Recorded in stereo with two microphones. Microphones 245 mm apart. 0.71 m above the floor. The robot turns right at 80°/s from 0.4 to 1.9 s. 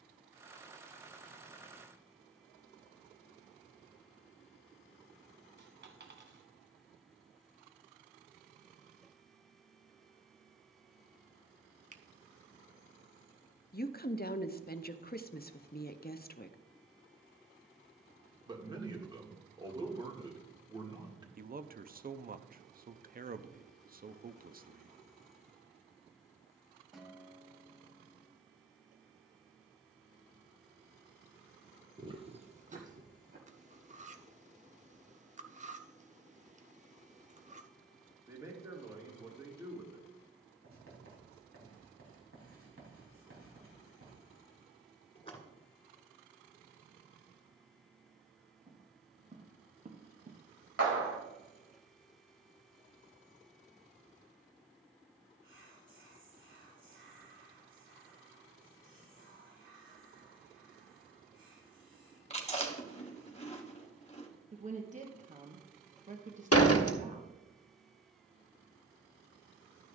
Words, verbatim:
You come down and spend your Christmas with me at Guestwick. But many of them, although learned, were not. He loved her so much, so terribly, so hopelessly. They make their money what they do with it. When it did come, Troy could just leave it alone.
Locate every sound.
5.6 s a dropped coin: 45° right (ahead or behind), 1.4 m
11.9 s a finger snap: 30° right (ahead or behind), 0.7 m
13.7 s a woman speaking: 40° left (ahead or behind), 0.5 m
18.5 s a man speaking: 15° right (ahead or behind), 1.7 m
21.4 s a man speaking: 35° right (ahead or behind), 0.5 m
26.9 s a guitar: centre (ahead or behind), 1.4 m
32.0 s footsteps: 15° right (ahead or behind), 0.9 m; by 33.4 s 35° right (ahead or behind), 2.5 m
33.5 s cutlery clinking: 30° right (ahead or behind), 0.7 m
38.3 s a man speaking: 10° right (ahead or behind), 2 m
40.6 s writing: 65° right (ahead or behind), 3.5 m
45.1 s a splash: 25° left (ahead or behind), 1.6 m
48.7 s footsteps: 25° right (ahead or behind), 1.7 m; by 50.4 s 35° right (ahead or behind), 0.8 m
50.8 s a clap: 75° right (ahead or behind), 2.5 m
55.4 s whispering: 55° right (ahead or behind), 3 m
62.3 s chewing: 25° left (ahead or behind), 1.5 m
64.5 s a woman speaking: 30° right (ahead or behind), 0.9 m
66.5 s a door slam: 70° left (ahead or behind), 0.9 m